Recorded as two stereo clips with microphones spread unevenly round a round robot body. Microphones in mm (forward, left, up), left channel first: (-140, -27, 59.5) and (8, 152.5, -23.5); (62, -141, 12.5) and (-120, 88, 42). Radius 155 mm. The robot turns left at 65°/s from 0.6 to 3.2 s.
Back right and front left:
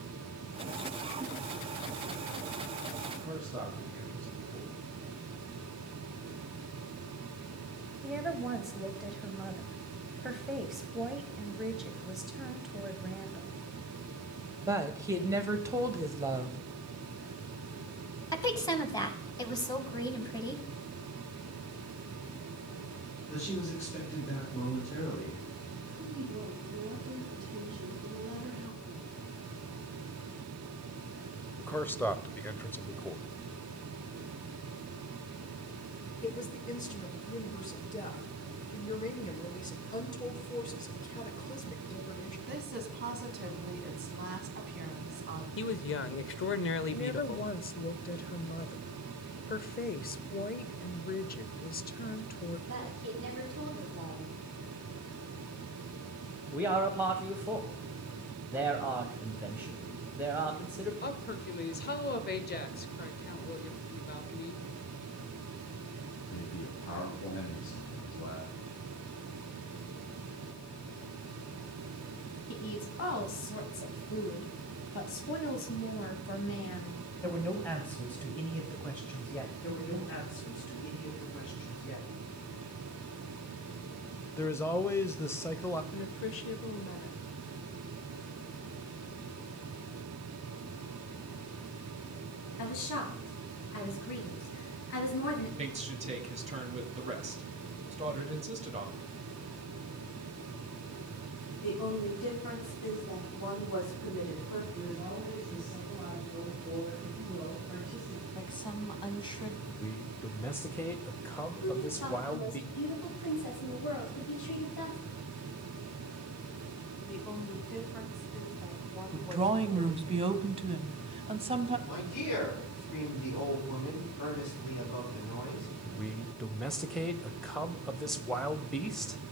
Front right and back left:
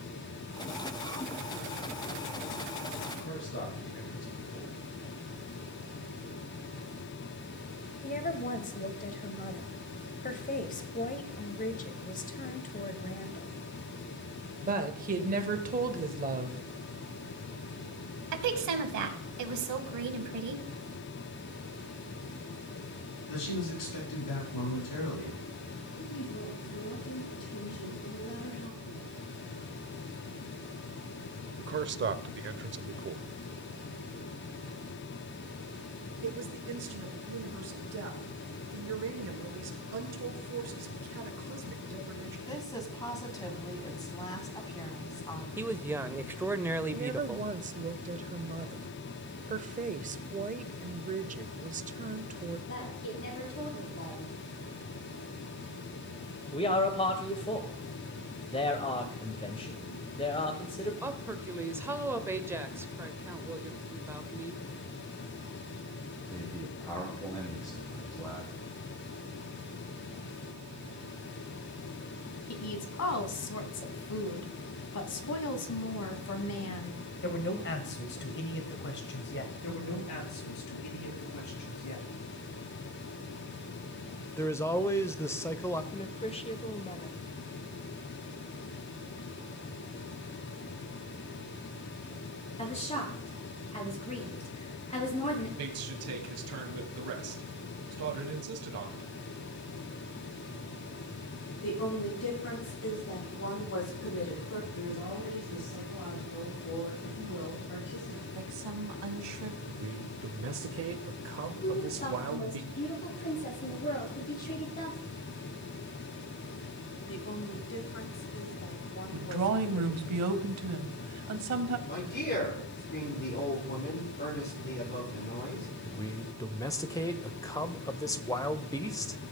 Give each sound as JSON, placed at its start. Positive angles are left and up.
{"t": 3.1, "sound": "a man speaking", "azimuth_deg": -5, "distance_m": 2.5}
{"t": 8.0, "sound": "a woman speaking", "azimuth_deg": -10, "distance_m": 1.5}
{"t": 14.6, "sound": "a woman speaking", "azimuth_deg": 75, "distance_m": 1.4}
{"t": 18.3, "sound": "a woman speaking", "azimuth_deg": 145, "distance_m": 3.0}
{"t": 23.3, "sound": "a man speaking", "azimuth_deg": -55, "distance_m": 8.0}
{"t": 26.0, "sound": "a woman speaking", "azimuth_deg": -5, "distance_m": 7.0}
{"t": 31.6, "sound": "a man speaking", "azimuth_deg": 120, "distance_m": 1.0}
{"t": 36.2, "sound": "a woman speaking", "azimuth_deg": 165, "distance_m": 5.0}
{"t": 42.5, "sound": "a woman speaking", "azimuth_deg": 25, "distance_m": 2.5}
{"t": 45.6, "sound": "a man speaking", "azimuth_deg": -145, "distance_m": 0.9}
{"t": 46.9, "sound": "a woman speaking", "azimuth_deg": 175, "distance_m": 0.9}
{"t": 52.7, "sound": "a woman speaking", "azimuth_deg": 0, "distance_m": 8.5}
{"t": 56.5, "sound": "a man speaking", "azimuth_deg": 0, "distance_m": 1.3}
{"t": 61.0, "sound": "a woman speaking", "azimuth_deg": -145, "distance_m": 1.3}
{"t": 66.3, "sound": "a man speaking", "azimuth_deg": -130, "distance_m": 4.0}
{"t": 72.5, "sound": "a woman speaking", "azimuth_deg": -75, "distance_m": 2.5}
{"t": 77.2, "sound": "a man speaking", "azimuth_deg": -25, "distance_m": 1.9}
{"t": 79.6, "sound": "a man speaking", "azimuth_deg": -75, "distance_m": 6.5}
{"t": 84.4, "sound": "a man speaking", "azimuth_deg": -10, "distance_m": 0.9}
{"t": 85.9, "sound": "a woman speaking", "azimuth_deg": -100, "distance_m": 1.3}
{"t": 92.6, "sound": "a woman speaking", "azimuth_deg": -120, "distance_m": 7.0}
{"t": 95.6, "sound": "a man speaking", "azimuth_deg": 90, "distance_m": 2.5}
{"t": 101.6, "sound": "a woman speaking", "azimuth_deg": -90, "distance_m": 9.0}
{"t": 104.7, "sound": "a man speaking", "azimuth_deg": -30, "distance_m": 7.5}
{"t": 108.3, "sound": "a woman speaking", "azimuth_deg": 150, "distance_m": 2.5}
{"t": 109.7, "sound": "a man speaking", "azimuth_deg": 130, "distance_m": 1.3}
{"t": 111.6, "sound": "a woman speaking", "azimuth_deg": -110, "distance_m": 10.0}
{"t": 117.1, "sound": "a woman speaking", "azimuth_deg": -25, "distance_m": 1.9}
{"t": 119.1, "sound": "a woman speaking", "azimuth_deg": 95, "distance_m": 1.7}
{"t": 121.9, "sound": "a man speaking", "azimuth_deg": -105, "distance_m": 9.5}
{"t": 125.8, "sound": "a man speaking", "azimuth_deg": 0, "distance_m": 0.9}